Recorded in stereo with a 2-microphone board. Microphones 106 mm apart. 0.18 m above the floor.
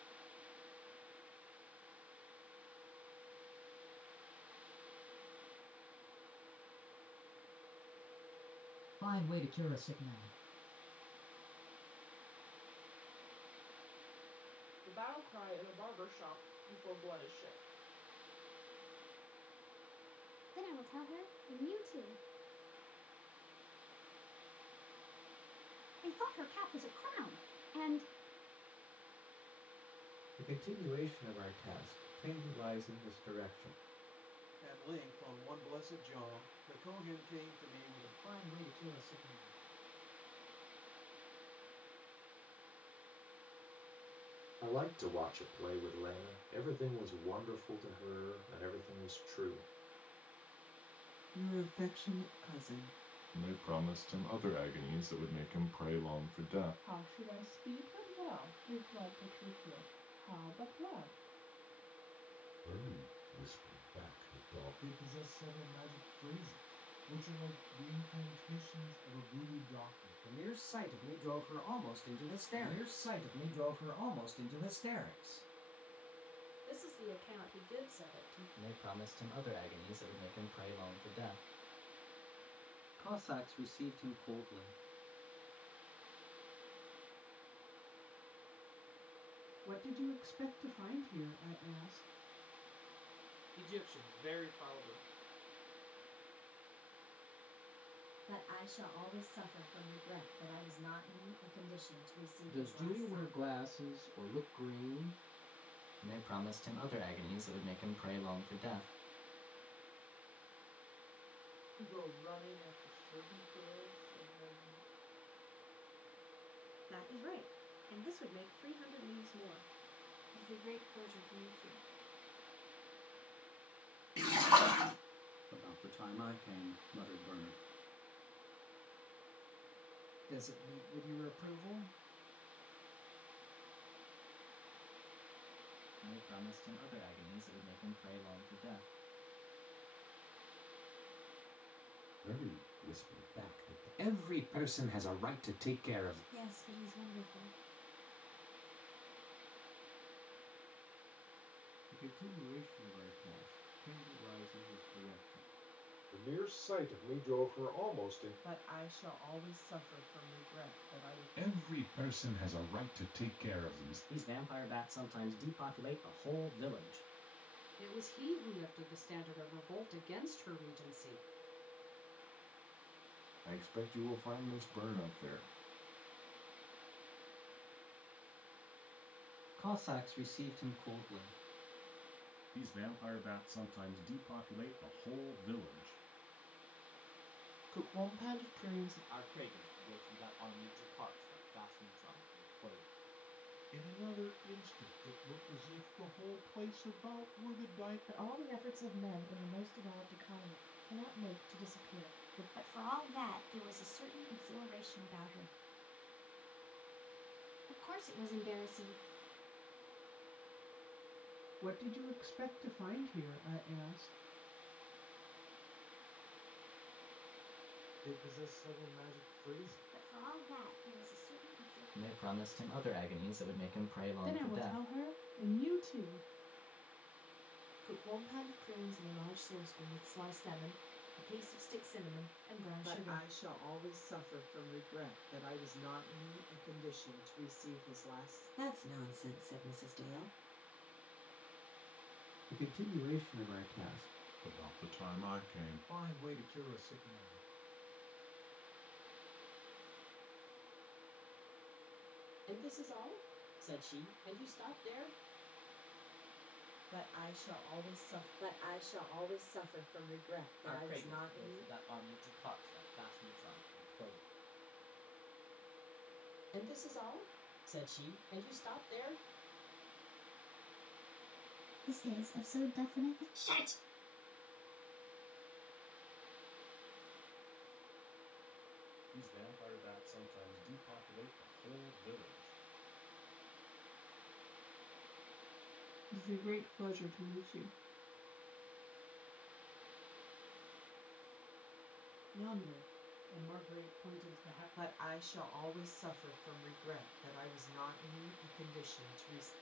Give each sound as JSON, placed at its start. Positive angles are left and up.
{"t": 9.0, "sound": "a woman speaking", "side_deg": 40, "distance_m": 1.5}
{"t": 14.8, "sound": "a woman speaking", "side_deg": -35, "distance_m": 2.5}
{"t": 20.6, "sound": "a woman speaking", "side_deg": -10, "distance_m": 1.1}
{"t": 26.0, "sound": "a woman speaking", "side_deg": -20, "distance_m": 1.0}
{"t": 30.4, "sound": "a man speaking", "side_deg": -35, "distance_m": 2.5}
{"t": 34.6, "sound": "a man speaking", "side_deg": -15, "distance_m": 1.2}
{"t": 38.2, "sound": "a woman speaking", "side_deg": -30, "distance_m": 1.6}
{"t": 44.6, "sound": "a man speaking", "side_deg": -40, "distance_m": 2.0}
{"t": 51.3, "sound": "a woman speaking", "side_deg": 10, "distance_m": 1.3}
{"t": 53.3, "sound": "a man speaking", "side_deg": -15, "distance_m": 1.3}
{"t": 56.8, "sound": "a woman speaking", "side_deg": -15, "distance_m": 1.0}
{"t": 62.6, "sound": "a man speaking", "side_deg": -50, "distance_m": 2.5}
{"t": 64.8, "sound": "a man speaking", "side_deg": -55, "distance_m": 2.5}
{"t": 70.2, "sound": "a man speaking", "side_deg": 20, "distance_m": 1.3}
{"t": 72.6, "sound": "a man speaking", "side_deg": -60, "distance_m": 2.5}
{"t": 76.7, "sound": "a woman speaking", "side_deg": -20, "distance_m": 1.7}
{"t": 78.6, "sound": "a man speaking", "side_deg": -45, "distance_m": 1.8}
{"t": 83.0, "sound": "a man speaking", "side_deg": -5, "distance_m": 1.7}
{"t": 89.7, "sound": "a woman speaking", "side_deg": -35, "distance_m": 2.0}
{"t": 93.6, "sound": "a man speaking", "side_deg": -5, "distance_m": 1.1}
{"t": 98.3, "sound": "a woman speaking", "side_deg": -40, "distance_m": 1.4}
{"t": 102.5, "sound": "a woman speaking", "side_deg": -15, "distance_m": 1.5}
{"t": 106.0, "sound": "a man speaking", "side_deg": 0, "distance_m": 1.4}
{"t": 111.8, "sound": "a woman speaking", "side_deg": 20, "distance_m": 1.4}
{"t": 116.9, "sound": "a woman speaking", "side_deg": -10, "distance_m": 2.0}
{"t": 120.3, "sound": "a woman speaking", "side_deg": -10, "distance_m": 1.3}
{"t": 124.2, "sound": "a splash", "side_deg": -35, "distance_m": 1.4}
{"t": 125.5, "sound": "a man speaking", "side_deg": -25, "distance_m": 1.5}
{"t": 130.3, "sound": "a man speaking", "side_deg": -30, "distance_m": 1.2}
{"t": 136.0, "sound": "a man speaking", "side_deg": -15, "distance_m": 2.0}
{"t": 142.2, "sound": "a man speaking", "side_deg": -45, "distance_m": 1.6}
{"t": 144.0, "sound": "a man speaking", "side_deg": -35, "distance_m": 1.5}
{"t": 146.3, "sound": "a woman speaking", "side_deg": -30, "distance_m": 1.9}
{"t": 151.9, "sound": "a man speaking", "side_deg": -15, "distance_m": 1.7}
{"t": 156.1, "sound": "a man speaking", "side_deg": -45, "distance_m": 2.0}
{"t": 158.4, "sound": "a woman speaking", "side_deg": -15, "distance_m": 1.3}
{"t": 161.4, "sound": "a man speaking", "side_deg": -45, "distance_m": 2.5}
{"t": 164.1, "sound": "a man speaking", "side_deg": -40, "distance_m": 1.5}
{"t": 167.8, "sound": "a woman speaking", "side_deg": -10, "distance_m": 1.3}
{"t": 173.4, "sound": "a man speaking", "side_deg": -20, "distance_m": 1.0}
{"t": 179.6, "sound": "a man speaking", "side_deg": -20, "distance_m": 1.5}
{"t": 182.6, "sound": "a man speaking", "side_deg": -15, "distance_m": 2.0}
{"t": 187.7, "sound": "a woman speaking", "side_deg": -15, "distance_m": 1.1}
{"t": 189.1, "sound": "a man speaking", "side_deg": -30, "distance_m": 1.2}
{"t": 193.7, "sound": "a man speaking", "side_deg": 10, "distance_m": 1.4}
{"t": 198.1, "sound": "a woman speaking", "side_deg": -15, "distance_m": 1.8}
{"t": 202.6, "sound": "a woman speaking", "side_deg": -5, "distance_m": 1.2}
{"t": 207.7, "sound": "a woman speaking", "side_deg": 0, "distance_m": 1.5}
{"t": 211.6, "sound": "a woman speaking", "side_deg": -15, "distance_m": 1.2}
{"t": 218.0, "sound": "a man speaking", "side_deg": -20, "distance_m": 1.7}
{"t": 219.9, "sound": "a woman speaking", "side_deg": -25, "distance_m": 1.6}
{"t": 221.9, "sound": "a man speaking", "side_deg": -5, "distance_m": 1.8}
{"t": 224.2, "sound": "a woman speaking", "side_deg": 10, "distance_m": 1.1}
{"t": 227.8, "sound": "a woman speaking", "side_deg": -15, "distance_m": 1.3}
{"t": 232.8, "sound": "a woman speaking", "side_deg": -5, "distance_m": 1.6}
{"t": 238.6, "sound": "a woman speaking", "side_deg": -30, "distance_m": 1.9}
{"t": 242.5, "sound": "a man speaking", "side_deg": -35, "distance_m": 1.6}
{"t": 244.4, "sound": "a man speaking", "side_deg": -5, "distance_m": 1.3}
{"t": 245.9, "sound": "a woman speaking", "side_deg": -25, "distance_m": 1.7}
{"t": 252.5, "sound": "a man speaking", "side_deg": -50, "distance_m": 2.0}
{"t": 256.9, "sound": "a woman speaking", "side_deg": -55, "distance_m": 2.5}
{"t": 258.4, "sound": "a woman speaking", "side_deg": -40, "distance_m": 2.5}
{"t": 260.6, "sound": "a man speaking", "side_deg": -35, "distance_m": 2.5}
{"t": 266.5, "sound": "a man speaking", "side_deg": 35, "distance_m": 1.2}
{"t": 271.9, "sound": "a woman speaking", "side_deg": -25, "distance_m": 2.5}
{"t": 273.4, "sound": "a shout", "side_deg": -35, "distance_m": 1.9}
{"t": 279.1, "sound": "a man speaking", "side_deg": -50, "distance_m": 2.5}
{"t": 286.1, "sound": "a woman speaking", "side_deg": -25, "distance_m": 1.2}
{"t": 292.3, "sound": "a man speaking", "side_deg": -35, "distance_m": 1.2}
{"t": 294.8, "sound": "a woman speaking", "side_deg": -10, "distance_m": 1.5}